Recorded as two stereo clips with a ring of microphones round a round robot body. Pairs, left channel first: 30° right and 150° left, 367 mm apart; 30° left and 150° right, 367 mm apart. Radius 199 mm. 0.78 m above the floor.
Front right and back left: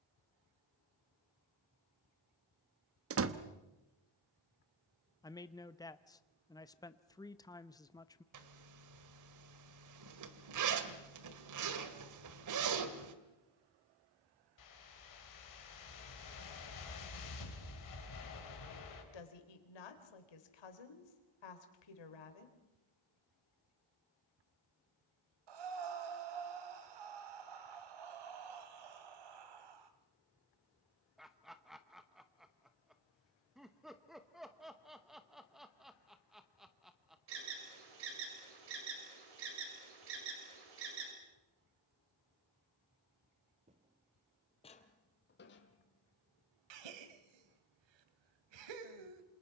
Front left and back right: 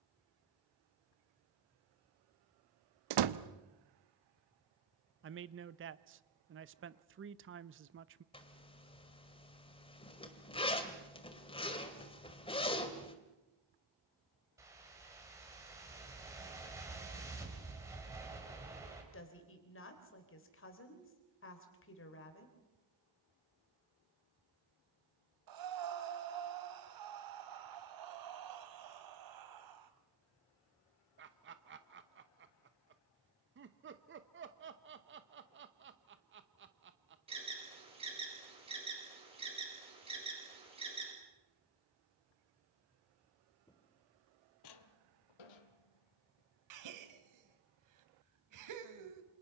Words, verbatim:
I made no debts, and I spent three times as much money. Does he eat nuts like his cousins? Asked Peter Rabbit.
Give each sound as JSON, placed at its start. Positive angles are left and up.
{"t": 3.1, "sound": "a door slam", "azimuth_deg": -160, "distance_m": 1.1}
{"t": 5.2, "sound": "a man speaking", "azimuth_deg": -105, "distance_m": 0.8}
{"t": 8.3, "sound": "a zipper", "azimuth_deg": 105, "distance_m": 1.8}
{"t": 14.6, "sound": "a whoosh", "azimuth_deg": -70, "distance_m": 4.0}
{"t": 19.1, "sound": "a woman speaking", "azimuth_deg": -25, "distance_m": 3.5}
{"t": 25.5, "sound": "breathing", "azimuth_deg": 175, "distance_m": 2.0}
{"t": 31.2, "sound": "laughter", "azimuth_deg": -120, "distance_m": 1.1}
{"t": 37.3, "sound": "an alarm", "azimuth_deg": 135, "distance_m": 6.5}
{"t": 43.7, "sound": "footsteps", "azimuth_deg": 100, "distance_m": 0.8}
{"t": 46.7, "sound": "a gasp", "azimuth_deg": 165, "distance_m": 1.9}